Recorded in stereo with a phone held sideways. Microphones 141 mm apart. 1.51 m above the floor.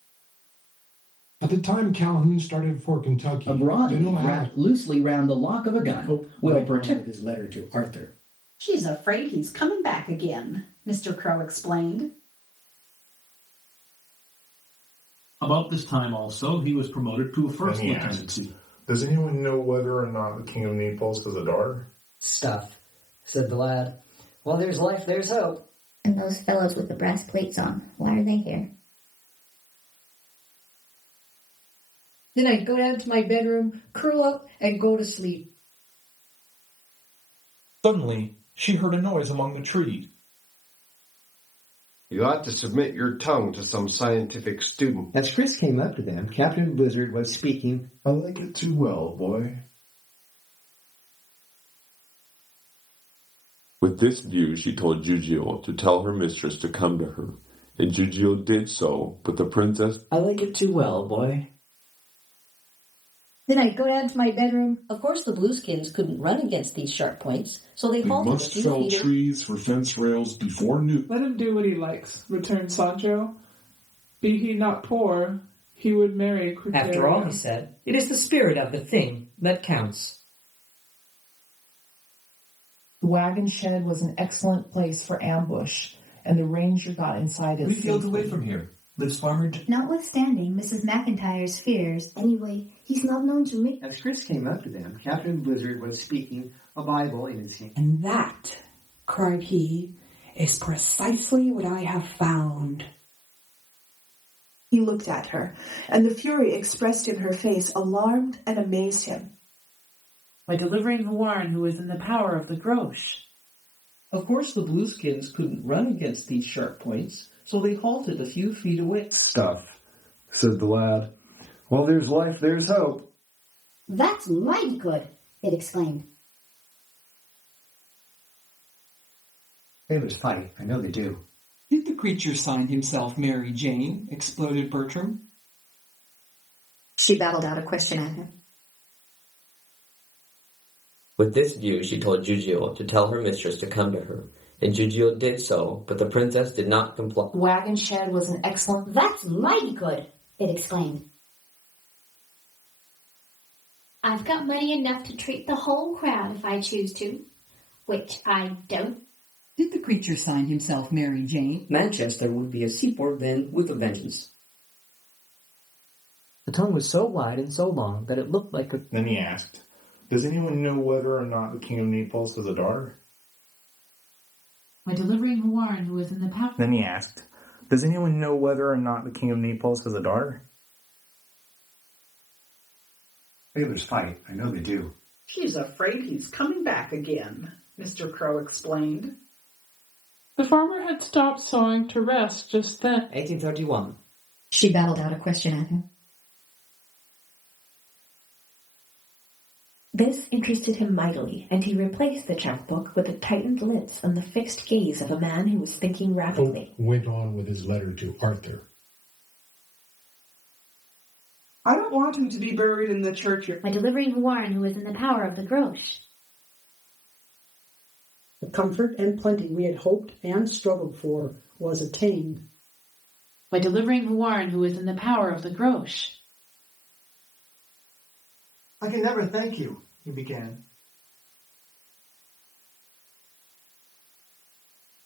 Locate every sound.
1.4 s a man speaking: 60° left (ahead or behind), 1.4 m
3.5 s a man speaking: 60° left (ahead or behind), 1.4 m
6.0 s a man speaking: 75° left (ahead or behind), 1.9 m
8.6 s a woman speaking: 20° left (ahead or behind), 1.9 m
15.4 s a man speaking: 30° left (ahead or behind), 2 m
17.6 s a man speaking: 30° left (ahead or behind), 1.9 m
22.2 s a man speaking: 35° left (ahead or behind), 1.7 m
26.0 s a woman speaking: 85° left, 0.7 m
32.4 s a woman speaking: 75° left (ahead or behind), 1.1 m
37.8 s a man speaking: 55° right (ahead or behind), 0.7 m
42.1 s a man speaking: 10° left (ahead or behind), 1.0 m
45.1 s a man speaking: 50° left (ahead or behind), 0.7 m
48.0 s a man speaking: 35° left (ahead or behind), 1.1 m
53.8 s a man speaking: 35° right (ahead or behind), 0.6 m
60.1 s a man speaking: 35° left (ahead or behind), 1.0 m
63.5 s a woman speaking: 20° left (ahead or behind), 1.2 m
64.9 s a woman speaking: 35° right (ahead or behind), 0.8 m
68.0 s a man speaking: 55° left (ahead or behind), 1.5 m
71.1 s a woman speaking: 45° right (ahead or behind), 0.7 m
76.7 s a man speaking: 80° left, 0.7 m
83.0 s a woman speaking: 70° left (ahead or behind), 1.5 m
87.7 s a man speaking: 25° left (ahead or behind), 2 m
89.7 s a woman speaking: 25° right (ahead or behind), 1.5 m
92.2 s a woman speaking: 30° left (ahead or behind), 1.1 m
93.8 s a man speaking: 15° left (ahead or behind), 1.9 m
97.8 s a woman speaking: 40° right (ahead or behind), 1.3 m
104.7 s a woman speaking: 25° right (ahead or behind), 1.1 m
110.5 s a woman speaking: 15° right (ahead or behind), 1.0 m
114.1 s a woman speaking: 75° left (ahead or behind), 1.8 m
119.1 s a man speaking: 15° right (ahead or behind), 0.9 m
123.9 s a woman speaking: 50° left (ahead or behind), 1.2 m
129.9 s a man speaking: 30° left (ahead or behind), 1.2 m
131.7 s a woman speaking: 50° right (ahead or behind), 1.3 m
137.0 s a woman speaking: 20° left (ahead or behind), 1.0 m
141.2 s a man speaking: 45° right (ahead or behind), 0.9 m
147.3 s a woman speaking: 35° left (ahead or behind), 2.0 m
148.9 s a woman speaking: 40° left (ahead or behind), 1.6 m
154.0 s a woman speaking: 75° left (ahead or behind), 1.6 m
159.6 s a woman speaking: 75° right (ahead or behind), 0.8 m
161.7 s a man speaking: 70° left (ahead or behind), 1.0 m
166.5 s a man speaking: 30° left (ahead or behind), 0.6 m
168.9 s a man speaking: 65° left (ahead or behind), 1.0 m
174.9 s a woman speaking: 25° left (ahead or behind), 2 m
176.6 s a man speaking: 20° right (ahead or behind), 0.5 m
183.6 s a man speaking: 20° left (ahead or behind), 1.8 m
185.3 s a woman speaking: 30° left (ahead or behind), 1.7 m
190.4 s a woman speaking: 40° left (ahead or behind), 0.8 m
193.1 s a man speaking: 50° right (ahead or behind), 0.8 m
194.5 s a woman speaking: 60° left (ahead or behind), 0.6 m
199.9 s a woman speaking: 70° left (ahead or behind), 1.2 m
206.3 s a man speaking: 70° left (ahead or behind), 1.4 m
211.7 s a woman speaking: 45° right (ahead or behind), 1.3 m
213.6 s a woman speaking: 10° left (ahead or behind), 1.2 m
218.4 s a woman speaking: 25° right (ahead or behind), 0.8 m
223.5 s a woman speaking: 5° right (ahead or behind), 1.2 m
228.8 s a man speaking: 20° left (ahead or behind), 2 m